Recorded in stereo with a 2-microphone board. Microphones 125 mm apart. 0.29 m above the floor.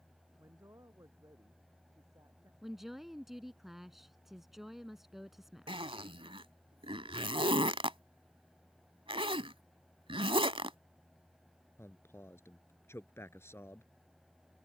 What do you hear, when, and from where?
0.4 s a man speaking: 25° right (ahead or behind)
2.6 s a woman speaking: centre (ahead or behind)
5.7 s a zipper: 45° right (ahead or behind)
11.8 s a man speaking: 20° left (ahead or behind)